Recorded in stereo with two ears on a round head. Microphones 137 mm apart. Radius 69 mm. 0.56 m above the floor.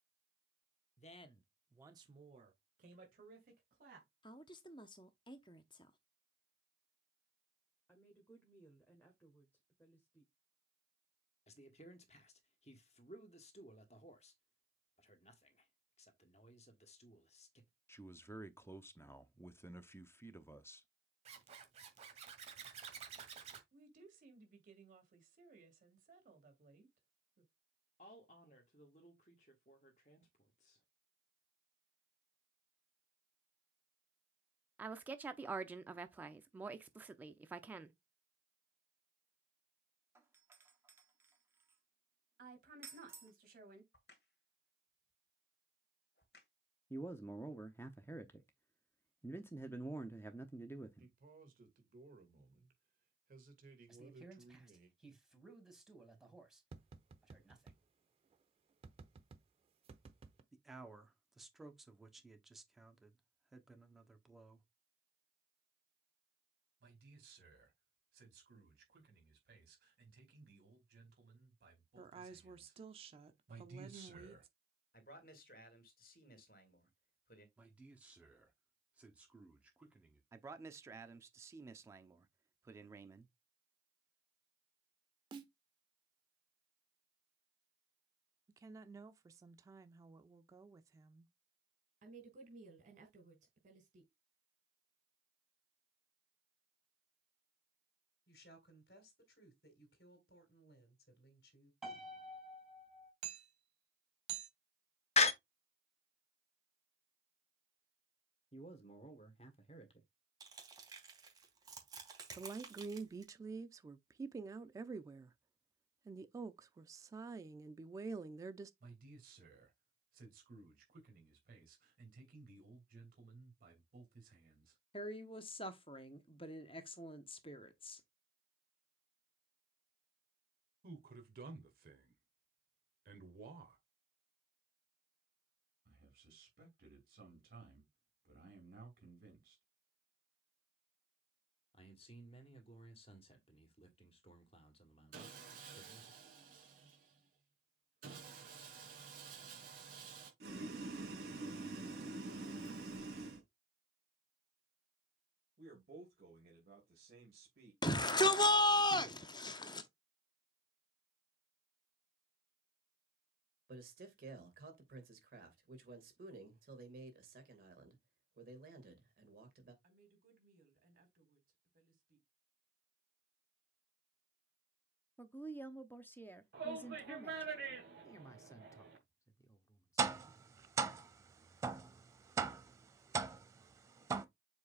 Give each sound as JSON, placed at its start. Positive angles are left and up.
{"t": 1.0, "sound": "a man speaking", "side_deg": 50, "distance_m": 1.2}
{"t": 4.2, "sound": "a woman speaking", "side_deg": 30, "distance_m": 0.6}
{"t": 7.9, "sound": "a woman speaking", "side_deg": 10, "distance_m": 1.7}
{"t": 11.5, "sound": "a man speaking", "side_deg": 45, "distance_m": 1.4}
{"t": 17.9, "sound": "a man speaking", "side_deg": 15, "distance_m": 0.6}
{"t": 21.2, "sound": "a zipper", "side_deg": -45, "distance_m": 1.8}
{"t": 23.7, "sound": "a woman speaking", "side_deg": -55, "distance_m": 2.5}
{"t": 28.0, "sound": "a woman speaking", "side_deg": 50, "distance_m": 1.5}
{"t": 34.8, "sound": "a woman speaking", "side_deg": -10, "distance_m": 0.7}
{"t": 40.1, "sound": "a doorbell", "side_deg": -15, "distance_m": 1.6}
{"t": 42.4, "sound": "a woman speaking", "side_deg": -65, "distance_m": 3.5}
{"t": 43.9, "sound": "a crack", "side_deg": 75, "distance_m": 1.7}
{"t": 46.9, "sound": "a man speaking", "side_deg": 15, "distance_m": 0.8}
{"t": 51.0, "sound": "a man speaking", "side_deg": -60, "distance_m": 2.5}
{"t": 53.9, "sound": "a man speaking", "side_deg": -5, "distance_m": 3.5}
{"t": 56.7, "sound": "tapping", "side_deg": -35, "distance_m": 0.8}
{"t": 60.5, "sound": "a man speaking", "side_deg": 0, "distance_m": 1.3}
{"t": 66.8, "sound": "a man speaking", "side_deg": -75, "distance_m": 4.5}
{"t": 72.0, "sound": "a woman speaking", "side_deg": -40, "distance_m": 1.0}
{"t": 73.5, "sound": "a man speaking", "side_deg": -65, "distance_m": 3.0}
{"t": 74.9, "sound": "a man speaking", "side_deg": 65, "distance_m": 2.0}
{"t": 77.6, "sound": "a man speaking", "side_deg": -10, "distance_m": 1.3}
{"t": 80.3, "sound": "a man speaking", "side_deg": -20, "distance_m": 0.9}
{"t": 85.3, "sound": "a snare drum", "side_deg": -30, "distance_m": 1.3}
{"t": 88.5, "sound": "a woman speaking", "side_deg": -20, "distance_m": 0.9}
{"t": 92.0, "sound": "a woman speaking", "side_deg": -50, "distance_m": 4.5}
{"t": 98.3, "sound": "a woman speaking", "side_deg": 70, "distance_m": 2.5}
{"t": 101.8, "sound": "a piano", "side_deg": -5, "distance_m": 3.5}
{"t": 103.2, "sound": "hammering", "side_deg": -45, "distance_m": 2.0}
{"t": 105.2, "sound": "a door slam", "side_deg": 40, "distance_m": 0.8}
{"t": 108.5, "sound": "a man speaking", "side_deg": 40, "distance_m": 1.7}
{"t": 110.4, "sound": "crushing", "side_deg": -25, "distance_m": 3.0}
{"t": 112.3, "sound": "a woman speaking", "side_deg": -20, "distance_m": 0.6}
{"t": 118.8, "sound": "a man speaking", "side_deg": -65, "distance_m": 2.5}
{"t": 124.9, "sound": "a woman speaking", "side_deg": 35, "distance_m": 1.0}
{"t": 130.8, "sound": "a man speaking", "side_deg": -65, "distance_m": 1.8}
{"t": 135.8, "sound": "a man speaking", "side_deg": -65, "distance_m": 4.5}
{"t": 141.7, "sound": "a man speaking", "side_deg": 40, "distance_m": 1.7}
{"t": 145.1, "sound": "sawing", "side_deg": -60, "distance_m": 3.5}
{"t": 150.4, "sound": "boiling", "side_deg": -80, "distance_m": 4.0}
{"t": 155.6, "sound": "a man speaking", "side_deg": -65, "distance_m": 3.5}
{"t": 157.8, "sound": "a shout", "side_deg": 30, "distance_m": 0.7}
{"t": 163.7, "sound": "a man speaking", "side_deg": -65, "distance_m": 3.0}
{"t": 169.8, "sound": "a woman speaking", "side_deg": -65, "distance_m": 4.0}
{"t": 175.2, "sound": "a woman speaking", "side_deg": 10, "distance_m": 0.8}
{"t": 176.5, "sound": "a shout", "side_deg": -75, "distance_m": 3.0}
{"t": 178.0, "sound": "a man speaking", "side_deg": 20, "distance_m": 1.4}
{"t": 180.0, "sound": "tapping", "side_deg": -20, "distance_m": 0.8}